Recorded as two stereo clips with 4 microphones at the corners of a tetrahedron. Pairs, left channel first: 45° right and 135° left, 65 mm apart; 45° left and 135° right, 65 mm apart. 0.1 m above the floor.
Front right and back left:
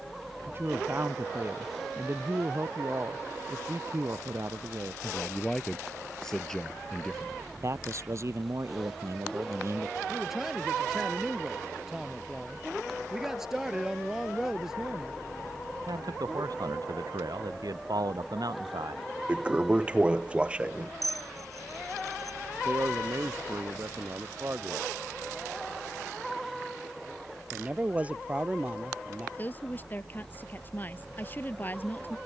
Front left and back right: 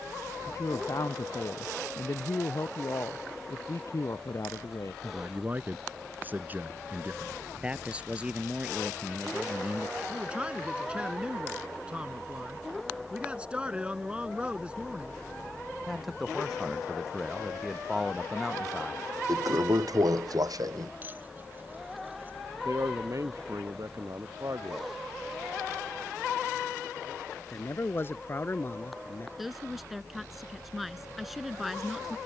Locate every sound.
0.5 s a woman speaking: 80° left; by 4.9 s 90° left
5.0 s a man speaking: 115° right
7.5 s a man speaking: 155° left
10.1 s a man speaking: 160° right
15.9 s a man speaking: 135° left
19.3 s a toilet flushing: 155° right
21.0 s dishes clattering: 165° left
22.6 s a man speaking: 175° right
27.5 s a man speaking: 75° left
29.4 s a woman speaking: 50° right